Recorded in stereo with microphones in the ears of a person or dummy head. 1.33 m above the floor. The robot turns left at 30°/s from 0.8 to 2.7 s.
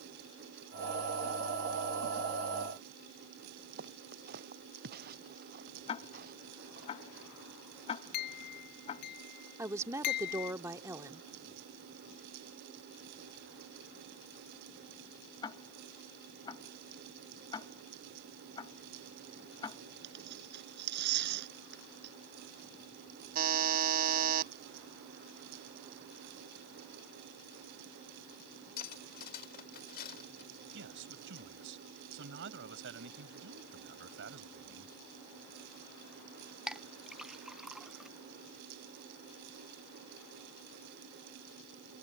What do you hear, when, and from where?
3.8 s footsteps: 65° right (ahead or behind); by 6.8 s 55° right (ahead or behind)
5.9 s ticking: 35° left (ahead or behind)
8.1 s a clink: 60° left (ahead or behind)
9.6 s a woman speaking: 20° right (ahead or behind)
15.4 s ticking: 25° left (ahead or behind)
20.0 s tearing paper: 70° right (ahead or behind)
23.4 s a buzzer: 55° right (ahead or behind)
28.8 s cutlery clinking: 55° left (ahead or behind)
30.7 s a man speaking: 80° right
36.7 s a clink: 5° right (ahead or behind)